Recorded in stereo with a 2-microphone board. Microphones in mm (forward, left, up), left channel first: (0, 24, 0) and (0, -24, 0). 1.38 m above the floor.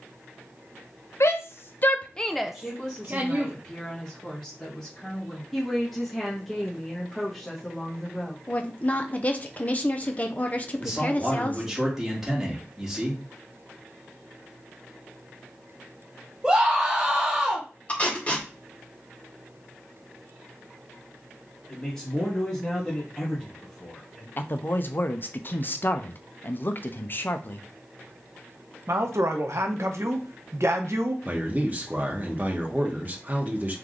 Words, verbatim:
Mister Penis! Jake was Can you appear on his horse that was Colonel Wick. He waved his hand gaily and approached us along the road. Were not the district commissioners who gave orders to prepare the, the cells? Would short the antennae, you see? It makes more noise now than it ever did before. At the boy's words, the king started and looked at him sharply. Mouth, or I will handcuff you, gag you. By your leave, squire, and by your orders, I'll do this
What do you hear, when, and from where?
1.2 s a shout: 65° left (ahead or behind), 0.8 m; by 3.5 s 45° right (ahead or behind), 0.9 m
2.5 s a woman speaking: 15° left (ahead or behind), 1.8 m
5.5 s a woman speaking: 5° left (ahead or behind), 1.4 m
8.5 s a woman speaking: 30° left (ahead or behind), 0.7 m
10.8 s a man speaking: 10° right (ahead or behind), 1.8 m
16.4 s a scream: 20° right (ahead or behind), 0.9 m
17.9 s tape being pulled: 30° left (ahead or behind), 2.0 m
21.7 s a man speaking: 10° left (ahead or behind), 1.1 m
24.4 s a man speaking: 40° left (ahead or behind), 0.5 m
28.9 s a woman speaking: 70° right (ahead or behind), 0.8 m
31.2 s a man speaking: 35° right (ahead or behind), 1.0 m